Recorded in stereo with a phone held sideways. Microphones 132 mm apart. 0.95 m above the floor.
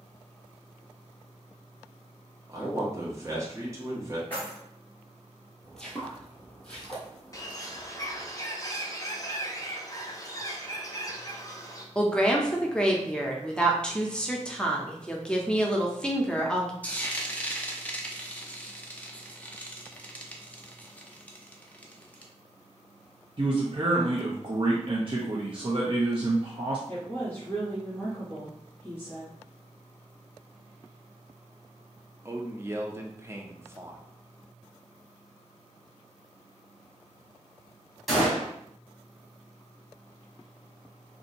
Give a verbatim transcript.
I want the vestry to invest. Old Graham for the graybeard, without tooths or tongue. If you'll give me a little finger, I'll... He was apparently of great antiquity, so that it is impossible. It was really remarkable, he said. Odin yelled in pain and fought.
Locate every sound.
2.5 s a man speaking: 25° right (ahead or behind), 1.3 m
4.3 s keys jangling: 15° left (ahead or behind), 2.0 m
5.6 s footsteps: 5° left (ahead or behind), 1.0 m
7.3 s a bird: 30° left (ahead or behind), 0.5 m
11.9 s a woman speaking: 10° left (ahead or behind), 0.6 m
16.8 s frying: 10° left (ahead or behind), 0.6 m
23.4 s a man speaking: 45° right (ahead or behind), 0.5 m
26.9 s a woman speaking: 20° left (ahead or behind), 1.8 m
32.2 s a man speaking: 20° right (ahead or behind), 0.6 m
38.1 s a gunshot: centre (ahead or behind), 1.7 m